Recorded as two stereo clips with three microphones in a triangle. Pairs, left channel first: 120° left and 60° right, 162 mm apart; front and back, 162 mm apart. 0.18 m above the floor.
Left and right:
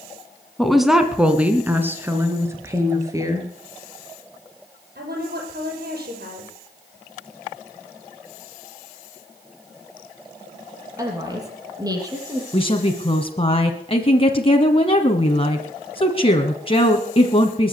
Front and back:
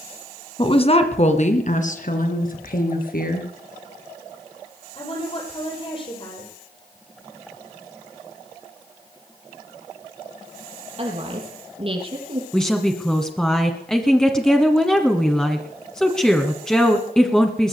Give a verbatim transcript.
What was that, Polly? Asked Helen with a pang of fear. I wonder what colored hair she has. Otherwise, nature thinks we shall be close by and can get together whenever we like. So cheer up, Joe. It won't be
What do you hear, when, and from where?
0.6 s a woman speaking: 30° left, 1.9 m; by 3.5 s 10° left, 4 m
5.0 s a woman speaking: 55° right, 5.5 m
11.0 s a woman speaking: 125° right, 5.5 m
12.5 s a woman speaking: 85° left, 1.5 m